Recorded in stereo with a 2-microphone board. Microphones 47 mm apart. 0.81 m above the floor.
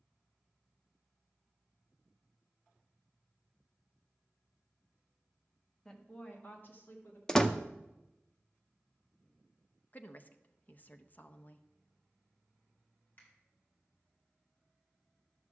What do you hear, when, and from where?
5.8 s a woman speaking: 15° left (ahead or behind), 1.4 m; by 7.2 s 55° left (ahead or behind), 2.5 m
7.3 s a door slam: 15° left (ahead or behind), 0.6 m
9.9 s a woman speaking: 35° left (ahead or behind), 0.6 m
13.2 s a finger snap: 45° left (ahead or behind), 3.5 m